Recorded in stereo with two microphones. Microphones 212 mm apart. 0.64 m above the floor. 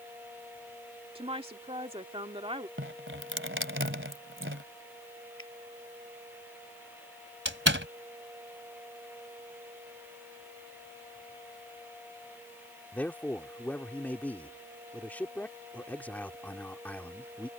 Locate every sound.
1.1 s a woman speaking: 25° right (ahead or behind)
2.8 s dripping: 70° right (ahead or behind)
5.4 s a finger snap: 75° left (ahead or behind)
7.5 s a door slam: 65° right (ahead or behind)
12.9 s a man speaking: 10° left (ahead or behind)